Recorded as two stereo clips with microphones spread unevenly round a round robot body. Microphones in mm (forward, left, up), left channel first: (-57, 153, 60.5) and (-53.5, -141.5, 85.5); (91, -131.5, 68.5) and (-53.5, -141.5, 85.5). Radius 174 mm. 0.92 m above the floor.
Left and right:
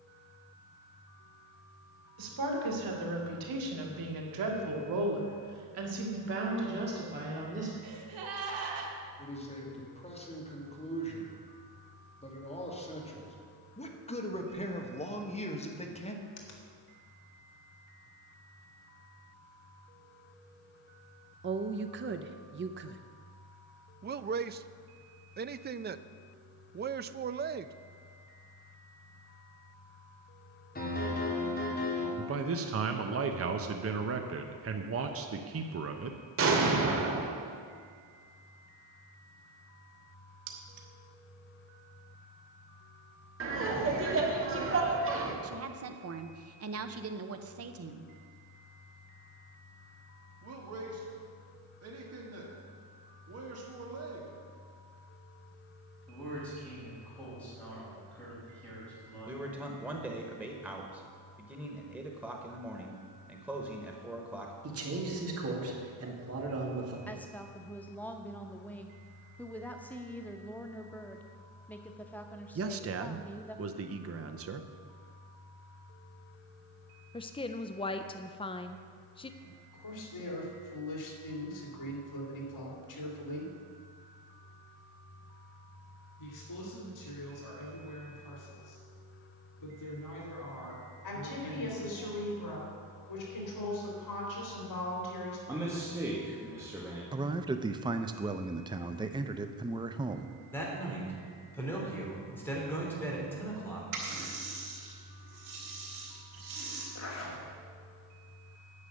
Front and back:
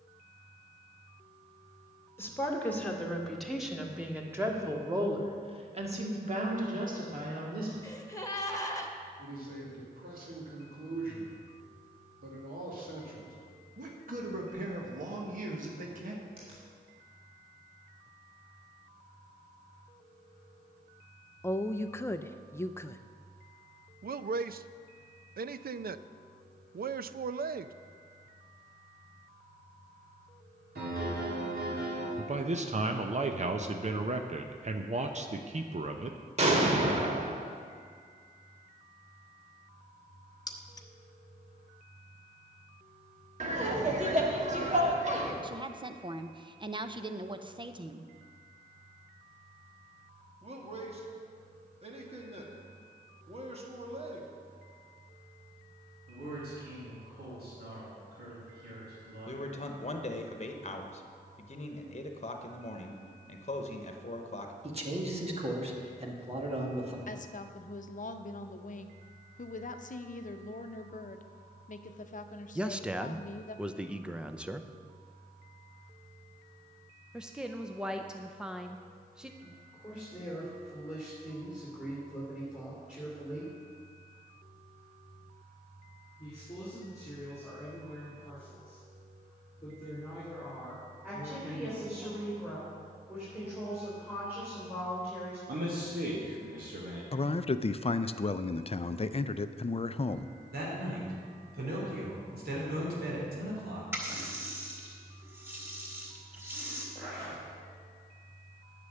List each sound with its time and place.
2.2 s a woman speaking: 70° right, 2.5 m; by 7.7 s 160° right, 2.5 m
7.8 s a gasp: 65° right, 1.7 m
9.2 s a man speaking: 155° left, 2.5 m
13.8 s a man speaking: 155° left, 1.3 m
16.4 s a finger snap: 120° left, 1.8 m
21.4 s a woman speaking: 55° right, 0.6 m
24.0 s a man speaking: 150° right, 0.5 m
30.8 s a piano: 150° left, 2.5 m
32.2 s a man speaking: 130° right, 0.9 m
36.4 s an explosion: 135° right, 1.7 m
40.5 s keys jangling: 60° right, 1.3 m
43.4 s laughter: 135° right, 2.5 m
45.4 s a woman speaking: 120° right, 0.9 m
50.4 s a man speaking: 125° right, 2 m
56.1 s a man speaking: 175° left, 5 m
59.3 s a man speaking: straight ahead, 1.1 m
64.6 s a man speaking: 130° right, 2.5 m
67.1 s a woman speaking: 10° left, 0.7 m
72.5 s a man speaking: 85° right, 0.8 m
77.1 s a woman speaking: 90° left, 0.5 m
79.4 s a man speaking: 100° left, 3 m
86.2 s a man speaking: 75° left, 3 m
91.0 s a woman speaking: 100° left, 4 m
95.5 s a man speaking: 175° right, 1.9 m
97.1 s a man speaking: 15° right, 0.5 m
100.5 s a man speaking: 175° left, 3.5 m
103.9 s a running tap: 100° right, 3.5 m
107.0 s a zipper: 105° left, 2 m